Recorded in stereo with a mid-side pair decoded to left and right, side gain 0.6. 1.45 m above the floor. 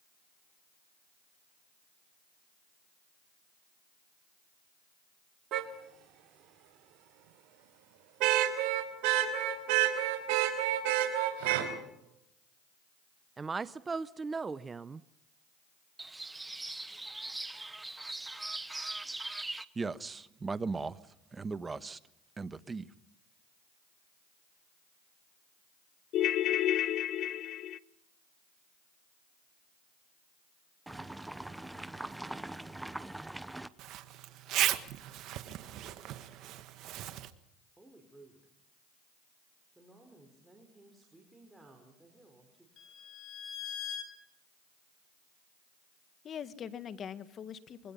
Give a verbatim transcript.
Am I supposed to know him? Yes, by the moth and the rust and the thief. Holy rood. The Normans then came sweeping down the hill to... He has given a gang of foolish people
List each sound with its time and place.
5.5 s a car horn: 60° right, 2 m; by 11.7 s 80° right, 5.5 m
13.4 s a woman speaking: 25° right, 0.7 m
16.0 s a bird: 10° right, 1.1 m
19.8 s a man speaking: 20° right, 1.1 m
26.1 s a ringtone: 60° left, 0.9 m
30.9 s boiling: 5° right, 1.1 m
33.8 s a zipper: 60° right, 1.5 m
37.8 s a woman speaking: 5° right, 4.5 m
42.8 s a violin: 55° left, 4.5 m
46.2 s a woman speaking: 40° left, 1.8 m